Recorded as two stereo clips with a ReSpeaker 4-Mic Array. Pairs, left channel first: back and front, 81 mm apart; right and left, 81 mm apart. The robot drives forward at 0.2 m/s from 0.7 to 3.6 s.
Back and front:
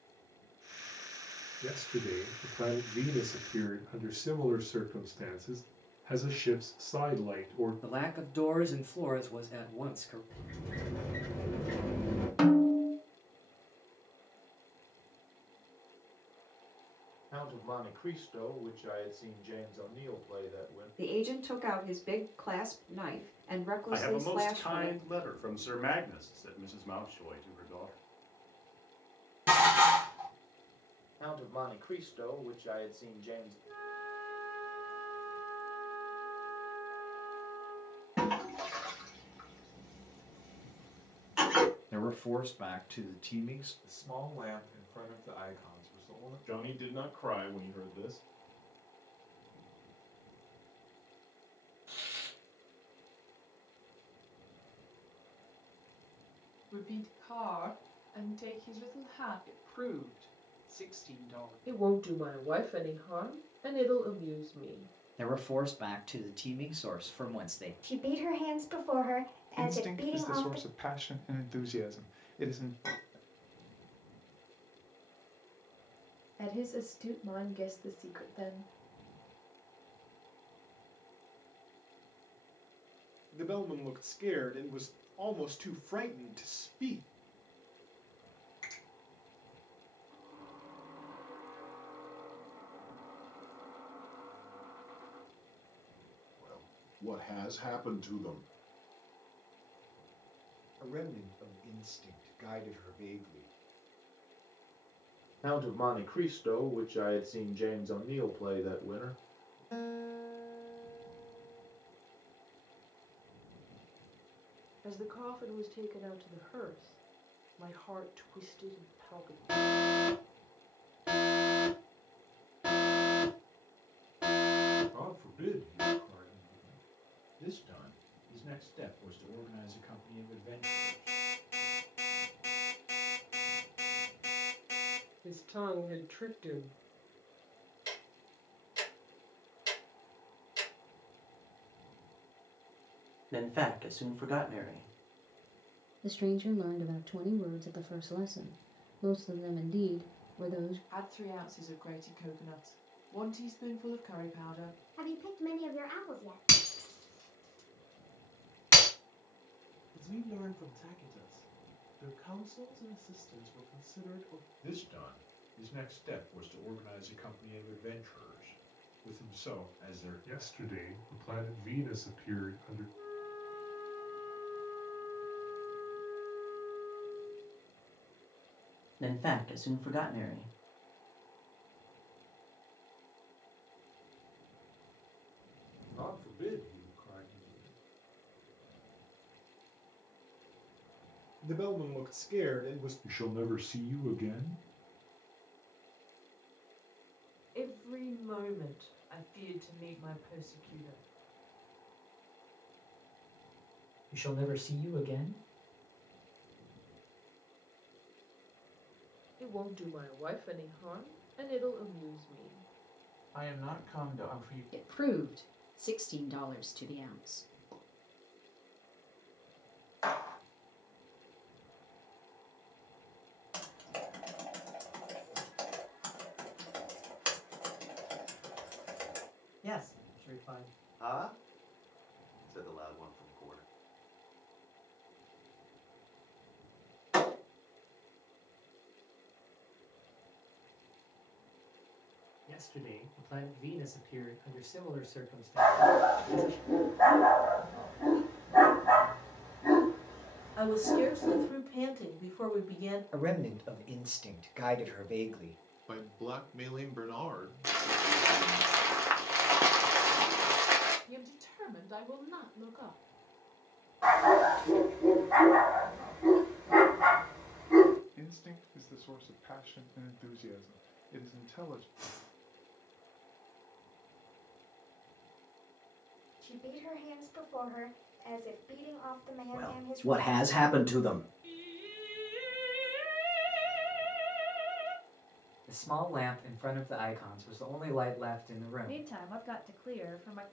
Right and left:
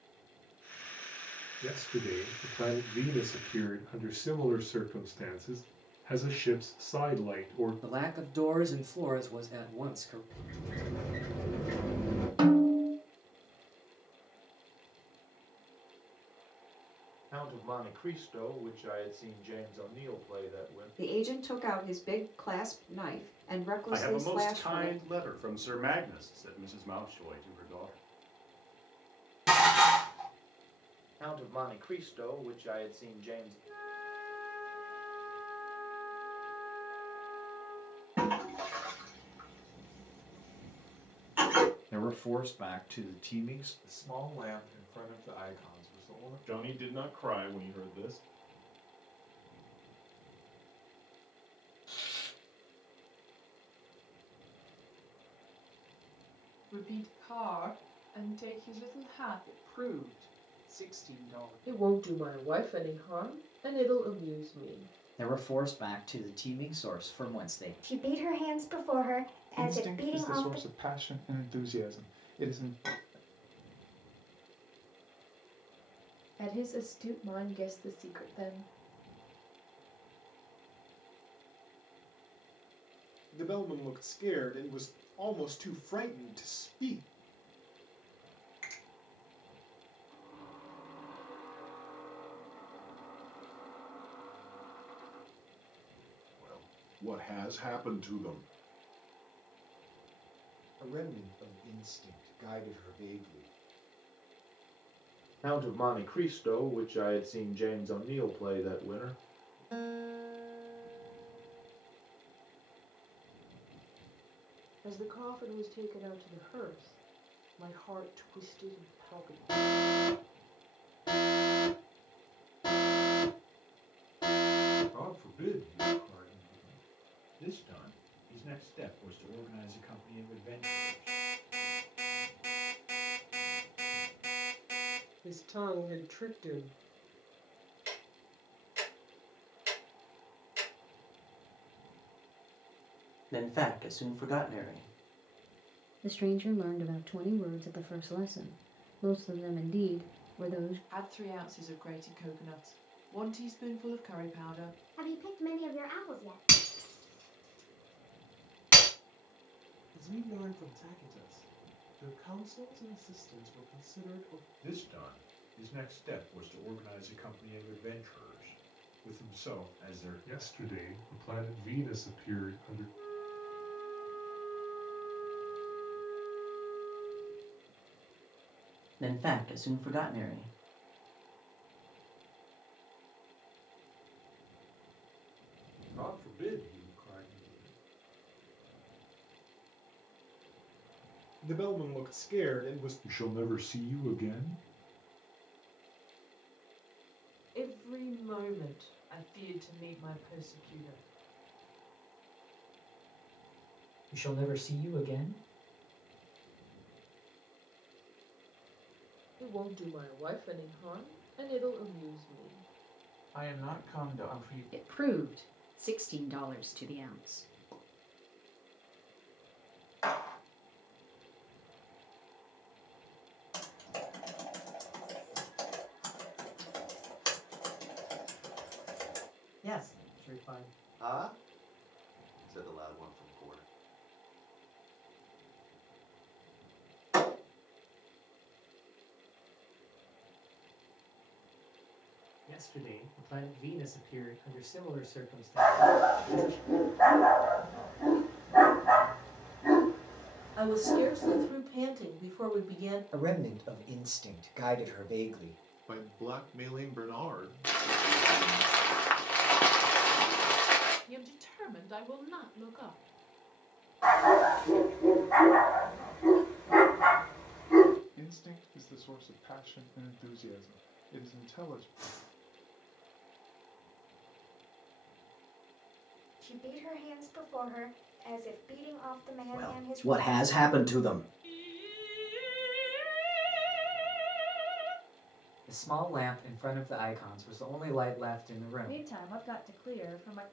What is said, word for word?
Yesterday, the planet Venus appeared under similar circumstances as a ship's side light or... The lack of doors and floors was at once correct. Count of Monte Cristo, which I had seen James O'Neill play that with. The agent took out his big clasp knife and recklessly slashed... I have a most kind letter from Sir Magnus, said Missus Mountjoy to her daughter. Count of Monte Cristo, which I had seen James... They were forced back to the teeming... The small lamp in front of the icons was the only... Johnny did not cry when he heard this. Repeat car and take his little hat. Approved. sixteen dollars. It won't do my wife any harm, and it'll amuse me. They were forced back to the teeming source from whence they... She beat her hands before her, as Instinct if beating is the off source the... of passion and enthusiasm. It is in... Had his astute mind guessed the secret then? The bellman looked scared and was almost too frightened to speak. Well, what has happened to them? A remnant of instinct guided her vaguely. Count of Monte Cristo, which I had seen James O'Neill play that winter. As the coffin was taken out to the hearth, my heart twisted and palpitated. God forbid you pardon me. This done, his next step was to organize a company of adventurers. His tongue had tricked him. In fact, I soon forgot Mary. The stranger learned about twenty words at the first lesson. Most of them, indeed, were those... Add three ounces of grated coconut, one teaspoonful of curry powder. Have you picked many of your apples yet? As we learned from Tacitus, their counsels and assistance were considered... Or this done, his next step was to organize a company of adventurers, with himself as their... Yesterday, the planet Venus appeared under... In fact, I soon forgot Mary. God forbid, he cried. The bellman looked scared and was... We shall never see you again? Every moment I feared to meet my persecutor. We shall never see you again? It won't do my wife any harm, and it'll amuse me. I am not come to offer you... It proved sixteen dollars to the ounce. Yes, she replied. Ah? Said the loud one from the corner. Yesterday, the planet Venus appeared under similar circumstances. I was scarcely through panting before we began... A remnant of instinct guided her vaguely. By blackmailing Bernard. I am determined I will not look up. Instinct is the source of passion and enthusiasm. It is intelligent. She beat her hands before her, as if beating off the man well, and his... What has happened to them? The small lamp in front of the icons was the only light left in the room. Meantime, I've got to clear for my...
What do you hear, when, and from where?
1.6 s a man speaking: 25° right, 1.3 m; by 7.7 s 35° right, 1.0 m
7.8 s a man speaking: 120° left, 0.6 m
10.3 s a sliding door: 125° right, 1.3 m
12.4 s a snare drum: 85° left, 0.6 m
17.3 s a man speaking: 160° left, 1.4 m
21.0 s a woman speaking: 60° right, 0.9 m
23.9 s a man speaking: 130° left, 0.7 m
29.5 s dishes clattering: 15° left, 0.7 m
31.2 s a man speaking: 170° left, 0.8 m
33.6 s a flute: 40° right, 1.0 m
38.2 s a toilet flushing: 70° left, 0.7 m
41.9 s a man speaking: 135° right, 0.6 m
43.8 s a man speaking: 125° right, 1.3 m
46.5 s a man speaking: 145° left, 1.0 m
51.9 s a hiss: 55° right, 0.5 m
56.7 s a woman speaking: 135° right, 0.9 m
59.5 s a woman speaking: 105° left, 0.7 m
61.7 s a woman speaking: 65° left, 0.6 m
65.2 s a man speaking: 80° right, 0.6 m
67.8 s a woman speaking: 50° left, 0.6 m
69.6 s a man speaking: 90° left, 0.5 m
72.8 s a clink: 175° right, 0.6 m
76.4 s a woman speaking: 125° right, 0.8 m
83.3 s a man speaking: 75° right, 0.6 m
88.6 s a finger snap: 160° left, 1.5 m
90.1 s a squeak: straight ahead, 1.0 m
96.4 s a man speaking: 160° left, 0.6 m
100.8 s a man speaking: 75° left, 0.7 m
105.4 s a man speaking: 145° right, 0.7 m
109.7 s a guitar: 155° left, 0.6 m
114.8 s a woman speaking: 75° left, 0.6 m
119.5 s an alarm: 75° right, 0.9 m
124.9 s a man speaking: 55° right, 1.0 m
127.4 s a man speaking: 145° right, 1.0 m
130.6 s an alarm clock: 140° left, 1.0 m
135.2 s a woman speaking: 60° left, 0.5 m
137.9 s ticking: 150° left, 1.0 m
143.3 s a man speaking: 60° right, 0.7 m
146.0 s a woman speaking: 25° left, 0.5 m
150.9 s a woman speaking: straight behind, 0.7 m
155.0 s a woman speaking: 135° right, 0.9 m
156.5 s breaking glass: 145° right, 1.8 m
159.9 s a woman speaking: 110° left, 1.0 m
164.6 s a man speaking: 135° left, 0.9 m
170.2 s a man speaking: 110° right, 1.2 m
172.9 s a flute: 5° right, 1.3 m
179.0 s a man speaking: 145° left, 0.6 m
186.0 s a man speaking: 175° left, 1.0 m
191.4 s a man speaking: 20° right, 0.5 m
193.0 s a man speaking: 65° right, 0.5 m
197.6 s a woman speaking: 115° right, 1.1 m
204.1 s a man speaking: 125° right, 1.2 m
209.4 s a woman speaking: 75° left, 0.5 m
213.3 s a woman speaking: 125° right, 1.2 m
214.7 s a woman speaking: 160° left, 0.5 m
217.7 s a pop: 25° right, 0.6 m
220.0 s a gunshot: 135° right, 0.6 m
223.5 s typing on a keyboard: 70° right, 0.9 m
229.6 s a man speaking: 120° right, 1.4 m
231.0 s a man speaking: 120° left, 0.7 m
237.1 s a thud: 75° left, 1.2 m
242.5 s a man speaking: 130° right, 1.0 m
245.6 s a dog barking: 140° right, 1.6 m
250.6 s a woman speaking: 120° left, 0.9 m
253.1 s a man speaking: 75° left, 0.6 m
255.9 s a man speaking: 80° left, 0.6 m
257.6 s crumpling: 35° right, 0.5 m
261.1 s a woman speaking: 10° left, 0.5 m
264.0 s a dog barking: 50° right, 1.3 m
268.2 s a man speaking: 110° right, 0.6 m
272.0 s a whoosh: 135° right, 1.0 m
276.4 s a woman speaking: straight behind, 1.2 m
279.5 s a man speaking: 120° right, 0.9 m
281.4 s singing: 45° right, 0.6 m
285.7 s a man speaking: 115° right, 0.9 m
288.9 s a woman speaking: 110° right, 0.6 m